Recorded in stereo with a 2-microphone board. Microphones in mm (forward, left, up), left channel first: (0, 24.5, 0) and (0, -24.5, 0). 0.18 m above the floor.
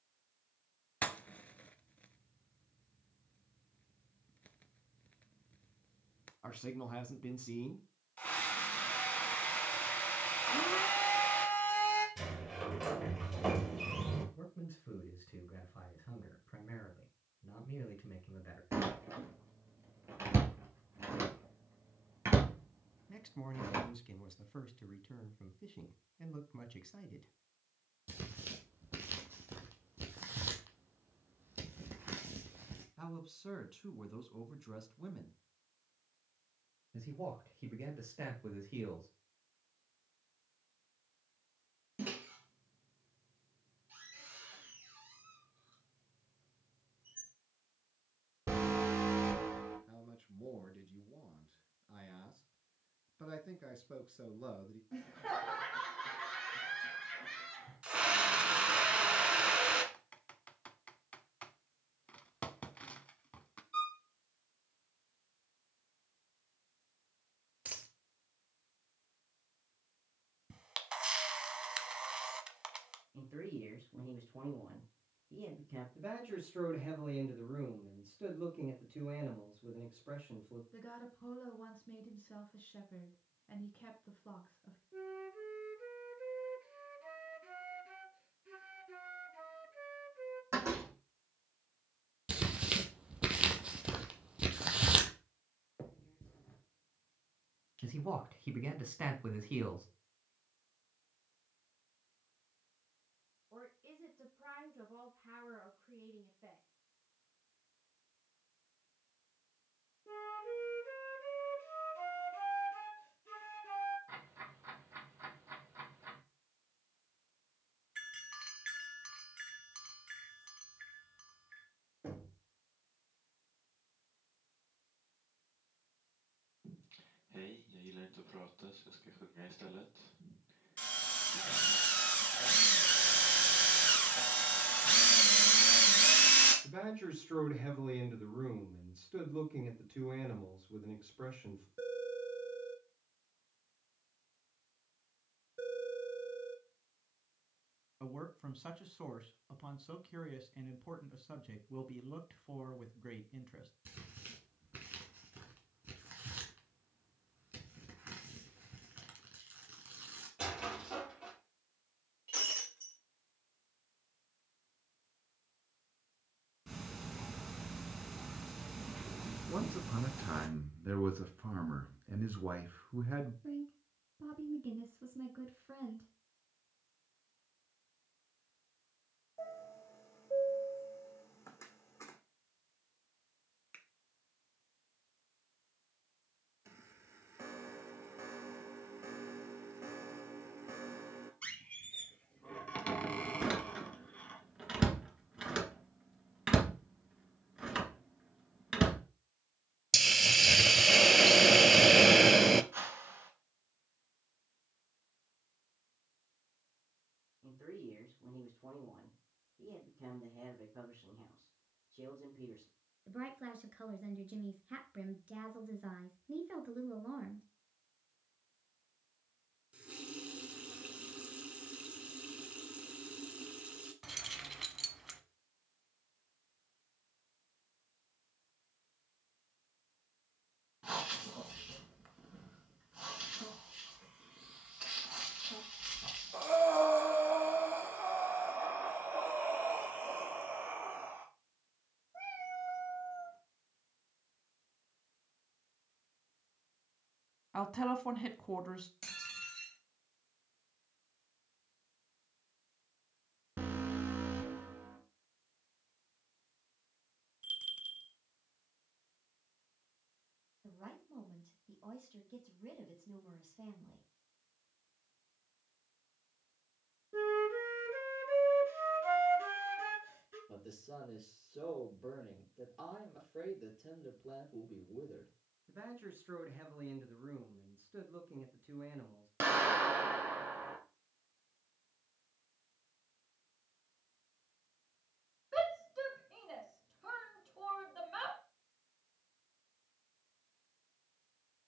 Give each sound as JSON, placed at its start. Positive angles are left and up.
{"t": 1.0, "sound": "a pop", "side_deg": 35, "distance_m": 0.6}
{"t": 6.4, "sound": "a man speaking", "side_deg": 25, "distance_m": 1.1}
{"t": 8.2, "sound": "a scream", "side_deg": 35, "distance_m": 1.5}
{"t": 10.5, "sound": "a blender", "side_deg": 45, "distance_m": 1.6}
{"t": 12.2, "sound": "a sliding door", "side_deg": -5, "distance_m": 2.5}
{"t": 14.3, "sound": "a man speaking", "side_deg": 50, "distance_m": 2.5}
{"t": 18.7, "sound": "a door slam", "side_deg": -70, "distance_m": 2.5}
{"t": 23.1, "sound": "a man speaking", "side_deg": 20, "distance_m": 1.0}
{"t": 28.1, "sound": "tearing paper", "side_deg": -50, "distance_m": 1.3}
{"t": 33.0, "sound": "a man speaking", "side_deg": -5, "distance_m": 1.8}
{"t": 36.9, "sound": "a man speaking", "side_deg": -75, "distance_m": 3.5}
{"t": 42.0, "sound": "a microwave", "side_deg": -40, "distance_m": 2.5}
{"t": 48.5, "sound": "an alarm", "side_deg": -70, "distance_m": 6.5}
{"t": 49.9, "sound": "a man speaking", "side_deg": -20, "distance_m": 1.9}
{"t": 54.9, "sound": "laughter", "side_deg": 10, "distance_m": 2.5}
{"t": 57.8, "sound": "a scream", "side_deg": -20, "distance_m": 2.0}
{"t": 59.9, "sound": "typing on a keyboard", "side_deg": 30, "distance_m": 0.6}
{"t": 63.7, "sound": "a violin", "side_deg": 25, "distance_m": 2.5}
{"t": 67.7, "sound": "a dropped coin", "side_deg": -30, "distance_m": 1.2}
{"t": 70.5, "sound": "a camera shutter", "side_deg": -15, "distance_m": 1.0}
{"t": 73.1, "sound": "a man speaking", "side_deg": -65, "distance_m": 3.5}
{"t": 76.0, "sound": "a man speaking", "side_deg": -35, "distance_m": 4.0}
{"t": 80.7, "sound": "a woman speaking", "side_deg": 35, "distance_m": 2.5}
{"t": 84.9, "sound": "a flute", "side_deg": -25, "distance_m": 0.9}
{"t": 90.5, "sound": "a door slam", "side_deg": -70, "distance_m": 5.5}
{"t": 92.3, "sound": "tearing paper", "side_deg": -20, "distance_m": 1.3}
{"t": 95.8, "sound": "a finger snap", "side_deg": 35, "distance_m": 2.5}
{"t": 97.8, "sound": "a man speaking", "side_deg": -30, "distance_m": 1.5}
{"t": 103.5, "sound": "a woman speaking", "side_deg": -75, "distance_m": 4.0}
{"t": 110.1, "sound": "a flute", "side_deg": 55, "distance_m": 3.5}
{"t": 114.1, "sound": "ticking", "side_deg": -75, "distance_m": 5.0}
{"t": 118.0, "sound": "a doorbell", "side_deg": -15, "distance_m": 1.4}
{"t": 122.0, "sound": "knocking", "side_deg": -45, "distance_m": 2.5}
{"t": 126.6, "sound": "singing", "side_deg": -75, "distance_m": 4.5}
{"t": 130.8, "sound": "a drill", "side_deg": 35, "distance_m": 3.0}
{"t": 136.6, "sound": "a man speaking", "side_deg": -30, "distance_m": 4.0}
{"t": 141.8, "sound": "a phone ringing", "side_deg": -60, "distance_m": 1.3}
{"t": 148.0, "sound": "a man speaking", "side_deg": -15, "distance_m": 1.2}
{"t": 153.8, "sound": "tearing paper", "side_deg": -40, "distance_m": 2.0}
{"t": 160.4, "sound": "a squeak", "side_deg": -20, "distance_m": 4.0}
{"t": 162.3, "sound": "breaking glass", "side_deg": -60, "distance_m": 4.5}
{"t": 166.7, "sound": "ticking", "side_deg": -5, "distance_m": 1.8}
{"t": 169.5, "sound": "a man speaking", "side_deg": -40, "distance_m": 1.6}
{"t": 173.4, "sound": "a woman speaking", "side_deg": -50, "distance_m": 1.6}
{"t": 179.4, "sound": "a chime", "side_deg": 75, "distance_m": 1.6}
{"t": 183.7, "sound": "a finger snap", "side_deg": 35, "distance_m": 1.4}
{"t": 186.7, "sound": "a chime", "side_deg": -75, "distance_m": 1.2}
{"t": 191.4, "sound": "a squeak", "side_deg": 30, "distance_m": 1.2}
{"t": 193.4, "sound": "a door slam", "side_deg": -15, "distance_m": 1.9}
{"t": 199.9, "sound": "a hiss", "side_deg": 0, "distance_m": 0.6}
{"t": 202.7, "sound": "a whoosh", "side_deg": -55, "distance_m": 1.6}
{"t": 207.4, "sound": "a man speaking", "side_deg": -75, "distance_m": 5.5}
{"t": 213.1, "sound": "a woman speaking", "side_deg": -30, "distance_m": 2.0}
{"t": 219.7, "sound": "a running tap", "side_deg": -25, "distance_m": 1.3}
{"t": 224.0, "sound": "keys jangling", "side_deg": -5, "distance_m": 0.9}
{"t": 230.8, "sound": "breathing", "side_deg": -25, "distance_m": 2.5}
{"t": 236.3, "sound": "breathing", "side_deg": -45, "distance_m": 2.0}
{"t": 242.1, "sound": "a cat meowing", "side_deg": 55, "distance_m": 2.5}
{"t": 247.5, "sound": "a woman speaking", "side_deg": 20, "distance_m": 1.0}
{"t": 249.0, "sound": "dishes clattering", "side_deg": 15, "distance_m": 1.9}
{"t": 253.6, "sound": "an alarm", "side_deg": -45, "distance_m": 2.0}
{"t": 257.4, "sound": "a bell", "side_deg": -25, "distance_m": 0.9}
{"t": 260.6, "sound": "a woman speaking", "side_deg": -50, "distance_m": 6.0}
{"t": 267.1, "sound": "a flute", "side_deg": -60, "distance_m": 2.0}
{"t": 270.5, "sound": "a man speaking", "side_deg": -10, "distance_m": 4.5}
{"t": 275.7, "sound": "a man speaking", "side_deg": -45, "distance_m": 2.0}
{"t": 279.4, "sound": "a clap", "side_deg": -55, "distance_m": 2.5}
{"t": 285.5, "sound": "a shout", "side_deg": -5, "distance_m": 2.0}